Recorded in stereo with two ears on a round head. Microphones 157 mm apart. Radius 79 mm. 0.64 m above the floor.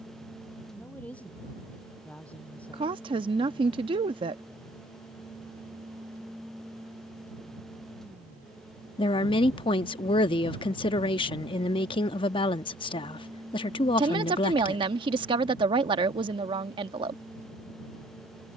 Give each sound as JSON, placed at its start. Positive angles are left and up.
{"t": 0.8, "sound": "a woman speaking", "side_deg": 5}
{"t": 2.7, "sound": "a woman speaking", "side_deg": -25}
{"t": 9.0, "sound": "a woman speaking", "side_deg": 30}
{"t": 14.0, "sound": "a woman speaking", "side_deg": -25}